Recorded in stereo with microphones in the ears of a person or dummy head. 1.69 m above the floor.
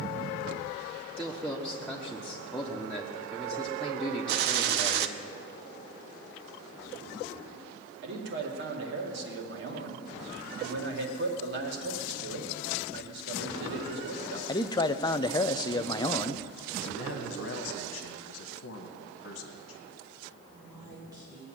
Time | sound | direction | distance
1.2 | a man speaking | 5° left (ahead or behind) | 1.3 m
4.3 | a gunshot | 60° right (ahead or behind) | 0.7 m
8.0 | a man speaking | 65° right (ahead or behind) | 2.5 m
14.5 | a man speaking | 20° left (ahead or behind) | 0.6 m
16.9 | a man speaking | 85° left | 1.6 m
20.5 | a woman speaking | 20° right (ahead or behind) | 6 m